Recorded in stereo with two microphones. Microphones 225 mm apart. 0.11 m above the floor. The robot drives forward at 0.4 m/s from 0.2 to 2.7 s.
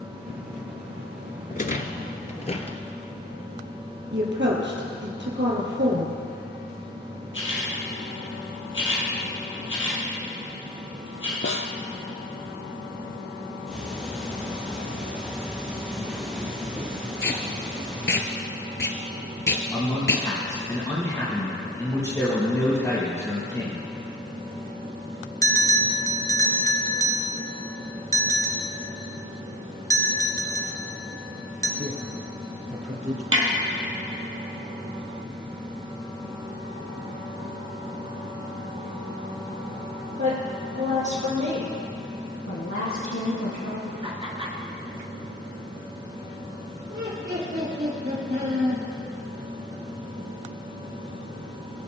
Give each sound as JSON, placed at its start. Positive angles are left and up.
{"t": 1.5, "sound": "a rattle", "side_deg": 40, "distance_m": 0.6}
{"t": 4.1, "sound": "a woman speaking", "side_deg": -55, "distance_m": 2.5}
{"t": 7.3, "sound": "a camera shutter", "side_deg": 60, "distance_m": 2.5}
{"t": 11.4, "sound": "a snare drum", "side_deg": 65, "distance_m": 0.7}
{"t": 13.7, "sound": "ticking", "side_deg": -5, "distance_m": 1.7}
{"t": 17.2, "sound": "tape being pulled", "side_deg": 55, "distance_m": 0.9}
{"t": 19.7, "sound": "a man speaking", "side_deg": 15, "distance_m": 3.0}
{"t": 25.4, "sound": "a bell", "side_deg": 15, "distance_m": 0.8}
{"t": 31.8, "sound": "a man speaking", "side_deg": -35, "distance_m": 2.0}
{"t": 33.3, "sound": "a snare drum", "side_deg": -65, "distance_m": 1.8}
{"t": 40.2, "sound": "a woman speaking", "side_deg": -55, "distance_m": 3.5}
{"t": 42.5, "sound": "a woman speaking", "side_deg": 75, "distance_m": 3.5}
{"t": 44.0, "sound": "laughter", "side_deg": -25, "distance_m": 1.4}
{"t": 46.9, "sound": "laughter", "side_deg": -50, "distance_m": 3.0}